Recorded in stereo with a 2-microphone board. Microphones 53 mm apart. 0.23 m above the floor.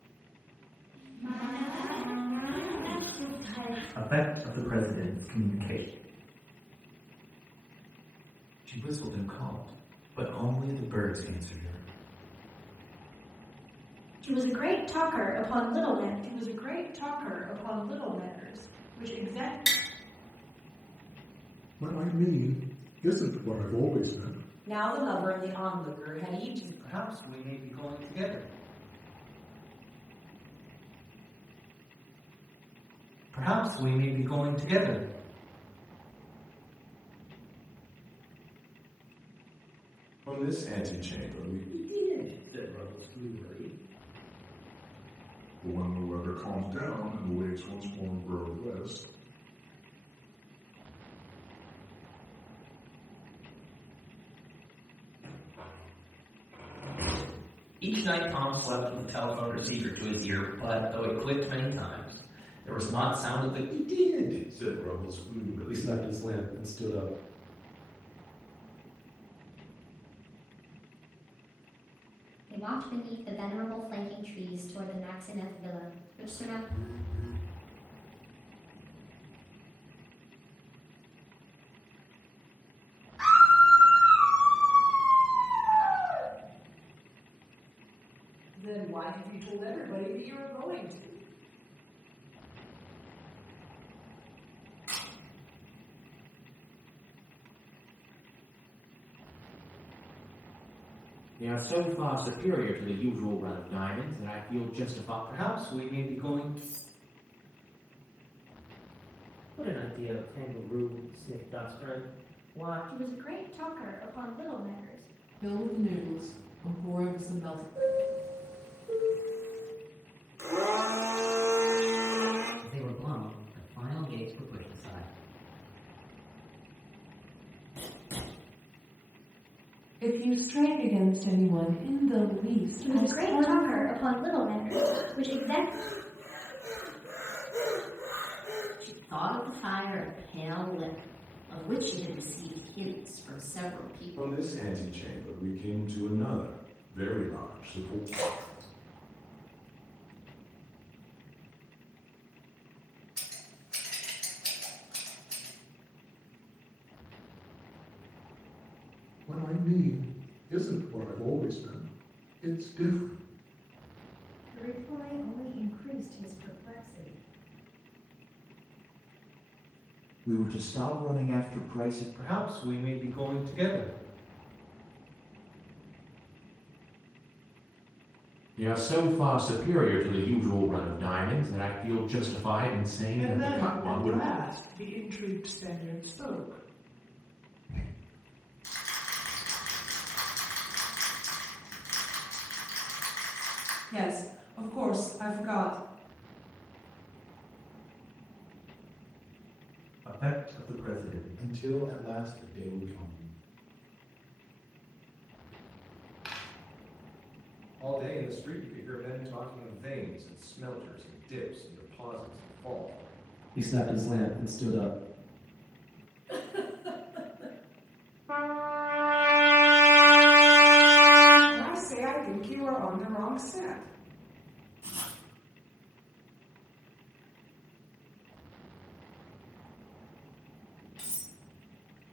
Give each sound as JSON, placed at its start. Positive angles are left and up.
{"t": 0.9, "sound": "a cupboard door", "side_deg": -30, "distance_m": 0.9}
{"t": 4.0, "sound": "a man speaking", "side_deg": -25, "distance_m": 1.3}
{"t": 8.7, "sound": "a man speaking", "side_deg": 20, "distance_m": 1.7}
{"t": 14.2, "sound": "a woman speaking", "side_deg": 20, "distance_m": 1.6}
{"t": 16.2, "sound": "a woman speaking", "side_deg": -10, "distance_m": 1.2}
{"t": 19.7, "sound": "tapping", "side_deg": 0, "distance_m": 0.5}
{"t": 21.8, "sound": "a man speaking", "side_deg": 50, "distance_m": 2.0}
{"t": 24.7, "sound": "a woman speaking", "side_deg": -5, "distance_m": 1.2}
{"t": 26.8, "sound": "a man speaking", "side_deg": -10, "distance_m": 1.0}
{"t": 33.3, "sound": "a man speaking", "side_deg": 20, "distance_m": 1.8}
{"t": 40.3, "sound": "a man speaking", "side_deg": 0, "distance_m": 1.0}
{"t": 41.7, "sound": "a man speaking", "side_deg": 30, "distance_m": 1.1}
{"t": 45.6, "sound": "a man speaking", "side_deg": 10, "distance_m": 1.1}
{"t": 55.2, "sound": "a rattle", "side_deg": -35, "distance_m": 0.6}
{"t": 57.8, "sound": "a man speaking", "side_deg": 30, "distance_m": 1.7}
{"t": 63.7, "sound": "a man speaking", "side_deg": 10, "distance_m": 1.0}
{"t": 65.7, "sound": "a man speaking", "side_deg": -5, "distance_m": 1.2}
{"t": 72.5, "sound": "a woman speaking", "side_deg": 10, "distance_m": 1.0}
{"t": 76.7, "sound": "a phone buzzing", "side_deg": 50, "distance_m": 0.6}
{"t": 83.2, "sound": "a scream", "side_deg": 0, "distance_m": 1.5}
{"t": 88.5, "sound": "a woman speaking", "side_deg": -40, "distance_m": 1.6}
{"t": 94.9, "sound": "a camera shutter", "side_deg": 50, "distance_m": 2.0}
{"t": 101.4, "sound": "a man speaking", "side_deg": 45, "distance_m": 1.9}
{"t": 105.3, "sound": "a man speaking", "side_deg": 20, "distance_m": 1.3}
{"t": 106.6, "sound": "cutlery clinking", "side_deg": 30, "distance_m": 0.9}
{"t": 109.6, "sound": "a man speaking", "side_deg": 40, "distance_m": 1.9}
{"t": 112.9, "sound": "a woman speaking", "side_deg": 40, "distance_m": 1.2}
{"t": 115.4, "sound": "a woman speaking", "side_deg": -10, "distance_m": 1.6}
{"t": 117.8, "sound": "a chime", "side_deg": -50, "distance_m": 1.1}
{"t": 120.4, "sound": "a blender", "side_deg": -65, "distance_m": 0.7}
{"t": 122.6, "sound": "a man speaking", "side_deg": -35, "distance_m": 1.3}
{"t": 127.8, "sound": "writing", "side_deg": 35, "distance_m": 1.7}
{"t": 130.0, "sound": "a woman speaking", "side_deg": -20, "distance_m": 1.0}
{"t": 132.8, "sound": "a woman speaking", "side_deg": 15, "distance_m": 1.0}
{"t": 134.7, "sound": "breathing", "side_deg": 75, "distance_m": 1.0}
{"t": 138.8, "sound": "a woman speaking", "side_deg": 45, "distance_m": 1.9}
{"t": 144.2, "sound": "a man speaking", "side_deg": 25, "distance_m": 1.4}
{"t": 148.1, "sound": "a splash", "side_deg": -55, "distance_m": 1.2}
{"t": 153.2, "sound": "scissors", "side_deg": 20, "distance_m": 1.1}
{"t": 159.3, "sound": "a man speaking", "side_deg": -25, "distance_m": 1.4}
{"t": 164.5, "sound": "a woman speaking", "side_deg": 30, "distance_m": 1.8}
{"t": 170.2, "sound": "a man speaking", "side_deg": 45, "distance_m": 1.6}
{"t": 172.2, "sound": "a man speaking", "side_deg": 25, "distance_m": 1.6}
{"t": 178.6, "sound": "a man speaking", "side_deg": -15, "distance_m": 1.7}
{"t": 183.2, "sound": "a woman speaking", "side_deg": -10, "distance_m": 1.1}
{"t": 187.7, "sound": "ticking", "side_deg": 70, "distance_m": 1.1}
{"t": 193.9, "sound": "a woman speaking", "side_deg": 0, "distance_m": 1.0}
{"t": 200.1, "sound": "a man speaking", "side_deg": -35, "distance_m": 1.5}
{"t": 201.4, "sound": "a man speaking", "side_deg": 15, "distance_m": 1.1}
{"t": 206.2, "sound": "a dropped coin", "side_deg": 5, "distance_m": 0.5}
{"t": 207.8, "sound": "a man speaking", "side_deg": -5, "distance_m": 1.0}
{"t": 213.6, "sound": "a man speaking", "side_deg": -30, "distance_m": 1.8}
{"t": 216.3, "sound": "a giggle", "side_deg": 45, "distance_m": 1.7}
{"t": 218.3, "sound": "a trumpet", "side_deg": -65, "distance_m": 0.7}
{"t": 221.5, "sound": "a woman speaking", "side_deg": 10, "distance_m": 1.1}
{"t": 224.8, "sound": "writing", "side_deg": -50, "distance_m": 0.5}
{"t": 231.0, "sound": "cutlery clinking", "side_deg": -10, "distance_m": 0.8}